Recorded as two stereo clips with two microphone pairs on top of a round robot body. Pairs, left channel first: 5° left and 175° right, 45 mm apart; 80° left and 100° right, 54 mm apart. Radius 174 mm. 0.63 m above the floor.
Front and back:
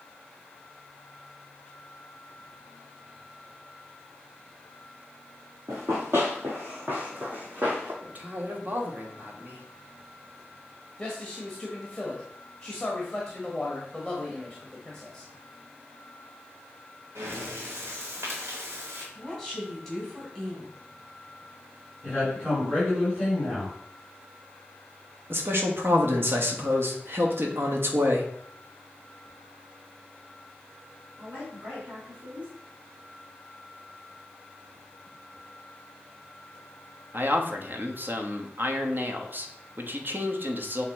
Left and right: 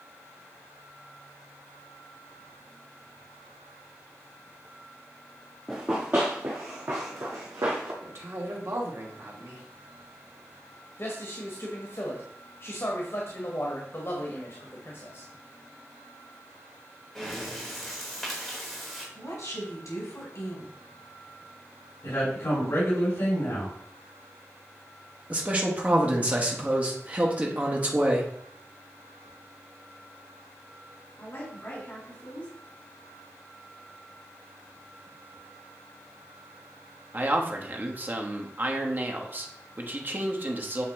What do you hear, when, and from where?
5.7 s running footsteps: 170° left, 0.7 m; by 7.9 s 120° right, 1.9 m
8.0 s a man speaking: 130° right, 1.7 m
11.0 s a man speaking: 90° left, 1.4 m
17.1 s breathing: 170° left, 2.0 m
19.1 s a woman speaking: 95° left, 3.5 m
22.0 s a woman speaking: 125° left, 4 m
25.3 s a man speaking: 160° right, 1.2 m
31.2 s a woman speaking: 135° left, 3.5 m
37.1 s a man speaking: 145° right, 1.2 m